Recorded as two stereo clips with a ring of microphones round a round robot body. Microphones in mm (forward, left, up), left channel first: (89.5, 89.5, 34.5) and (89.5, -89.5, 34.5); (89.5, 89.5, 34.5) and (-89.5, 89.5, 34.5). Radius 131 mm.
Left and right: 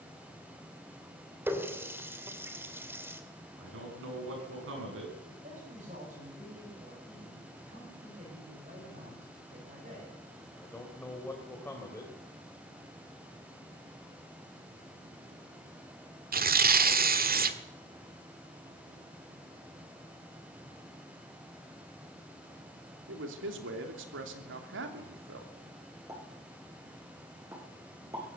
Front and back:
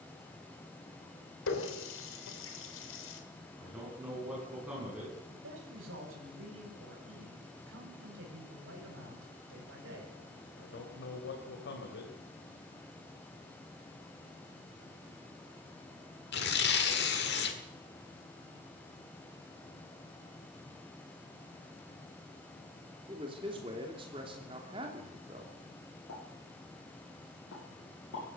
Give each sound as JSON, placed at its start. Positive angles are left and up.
{"t": 1.5, "sound": "a running tap", "azimuth_deg": -10, "distance_m": 3.0}
{"t": 3.6, "sound": "a man speaking", "azimuth_deg": -95, "distance_m": 9.0}
{"t": 5.3, "sound": "a man speaking", "azimuth_deg": -155, "distance_m": 6.5}
{"t": 10.6, "sound": "a man speaking", "azimuth_deg": 10, "distance_m": 4.0}
{"t": 16.3, "sound": "tearing paper", "azimuth_deg": -50, "distance_m": 1.6}
{"t": 23.1, "sound": "a man speaking", "azimuth_deg": -110, "distance_m": 2.5}
{"t": 26.1, "sound": "a pop", "azimuth_deg": -20, "distance_m": 8.5}